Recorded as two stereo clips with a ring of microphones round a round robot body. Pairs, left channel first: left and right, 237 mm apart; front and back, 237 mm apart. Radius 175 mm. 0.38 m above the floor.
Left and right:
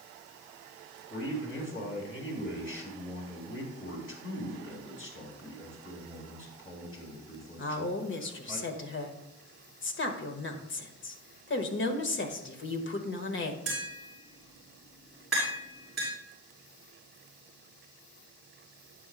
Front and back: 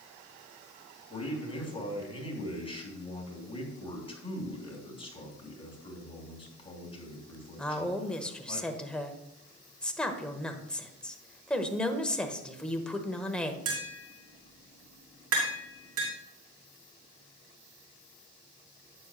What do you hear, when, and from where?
1.1 s a man speaking: 65° left, 4 m
7.6 s a woman speaking: 85° left, 1.4 m
13.7 s tapping: straight behind, 4.5 m